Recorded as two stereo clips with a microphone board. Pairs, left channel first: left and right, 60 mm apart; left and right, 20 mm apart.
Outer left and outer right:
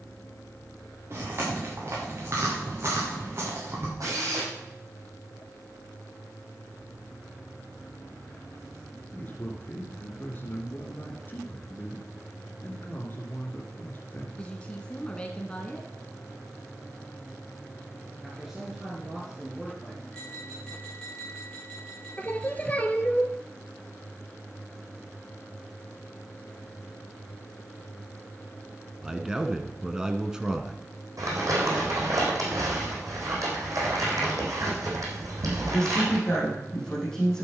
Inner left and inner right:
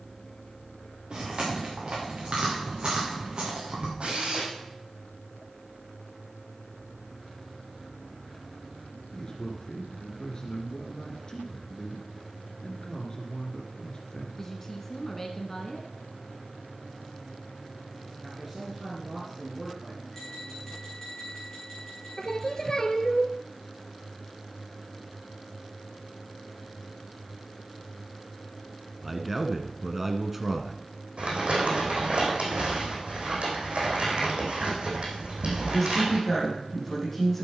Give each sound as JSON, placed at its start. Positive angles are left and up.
{"t": 1.1, "sound": "chewing", "side_deg": -45, "distance_m": 5.0}
{"t": 4.0, "sound": "a drill", "side_deg": -65, "distance_m": 5.0}
{"t": 9.1, "sound": "a man speaking", "side_deg": 35, "distance_m": 2.0}
{"t": 14.4, "sound": "a woman speaking", "side_deg": 20, "distance_m": 1.2}
{"t": 18.2, "sound": "a man speaking", "side_deg": -5, "distance_m": 1.8}
{"t": 20.1, "sound": "tapping", "side_deg": 15, "distance_m": 4.5}
{"t": 22.2, "sound": "singing", "side_deg": 25, "distance_m": 1.0}
{"t": 29.0, "sound": "a man speaking", "side_deg": -10, "distance_m": 1.1}
{"t": 31.2, "sound": "crumpling", "side_deg": -70, "distance_m": 4.5}
{"t": 35.6, "sound": "a woman speaking", "side_deg": 10, "distance_m": 6.0}